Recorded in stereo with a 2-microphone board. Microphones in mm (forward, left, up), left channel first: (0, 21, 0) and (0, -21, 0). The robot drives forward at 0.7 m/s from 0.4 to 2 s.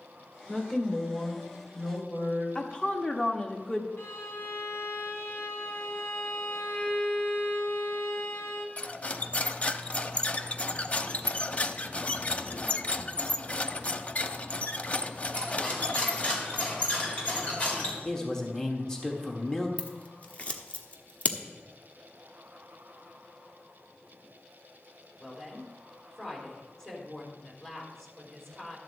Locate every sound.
0.5 s a woman speaking: 25° left (ahead or behind), 2 m; by 2.5 s 15° left (ahead or behind), 3 m
2.5 s a woman speaking: 20° left (ahead or behind), 1.2 m
4.0 s a violin: 75° left (ahead or behind), 1.4 m
8.8 s cutlery clinking: 35° left (ahead or behind), 0.5 m
15.3 s cutlery clinking: 30° left (ahead or behind), 1.9 m
18.1 s a man speaking: 15° left (ahead or behind), 1.3 m
19.8 s scissors: 35° left (ahead or behind), 1.0 m
25.2 s a woman speaking: 15° left (ahead or behind), 3 m